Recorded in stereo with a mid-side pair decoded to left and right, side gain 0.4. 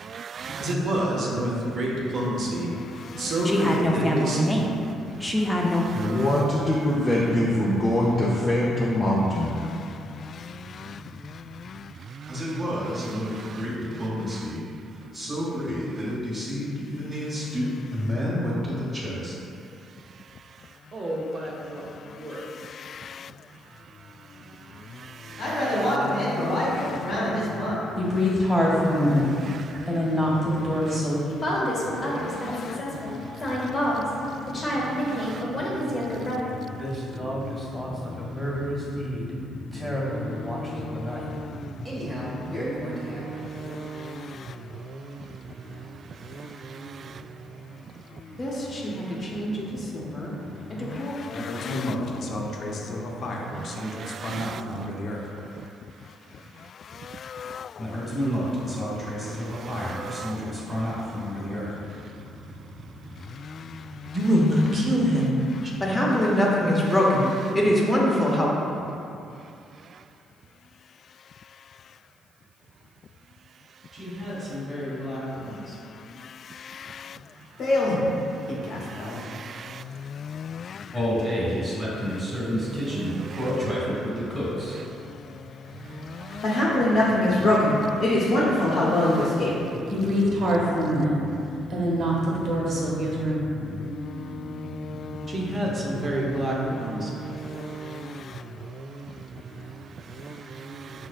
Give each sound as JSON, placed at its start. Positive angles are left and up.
{"t": 0.6, "sound": "a man speaking", "azimuth_deg": -55, "distance_m": 0.7}
{"t": 3.5, "sound": "a woman speaking", "azimuth_deg": 10, "distance_m": 0.5}
{"t": 5.9, "sound": "a man speaking", "azimuth_deg": 25, "distance_m": 0.5}
{"t": 12.2, "sound": "a man speaking", "azimuth_deg": -15, "distance_m": 1.1}
{"t": 17.9, "sound": "a man speaking", "azimuth_deg": -10, "distance_m": 1.4}
{"t": 20.9, "sound": "a woman speaking", "azimuth_deg": -40, "distance_m": 0.6}
{"t": 25.4, "sound": "a man speaking", "azimuth_deg": 65, "distance_m": 1.3}
{"t": 27.9, "sound": "a woman speaking", "azimuth_deg": -5, "distance_m": 1.4}
{"t": 31.3, "sound": "a woman speaking", "azimuth_deg": 35, "distance_m": 1.1}
{"t": 36.8, "sound": "a man speaking", "azimuth_deg": -5, "distance_m": 1.4}
{"t": 41.9, "sound": "a man speaking", "azimuth_deg": -15, "distance_m": 1.4}
{"t": 48.4, "sound": "a woman speaking", "azimuth_deg": 40, "distance_m": 0.8}
{"t": 51.3, "sound": "a man speaking", "azimuth_deg": 60, "distance_m": 0.5}
{"t": 57.8, "sound": "a man speaking", "azimuth_deg": 0, "distance_m": 1.5}
{"t": 64.1, "sound": "a woman speaking", "azimuth_deg": -35, "distance_m": 0.8}
{"t": 65.8, "sound": "a woman speaking", "azimuth_deg": 15, "distance_m": 0.8}
{"t": 73.9, "sound": "a woman speaking", "azimuth_deg": 5, "distance_m": 1.4}
{"t": 77.6, "sound": "a man speaking", "azimuth_deg": 65, "distance_m": 0.8}
{"t": 80.9, "sound": "a man speaking", "azimuth_deg": -5, "distance_m": 1.6}
{"t": 86.4, "sound": "a woman speaking", "azimuth_deg": 60, "distance_m": 0.6}
{"t": 89.9, "sound": "a woman speaking", "azimuth_deg": -55, "distance_m": 1.1}
{"t": 95.3, "sound": "a woman speaking", "azimuth_deg": -35, "distance_m": 0.8}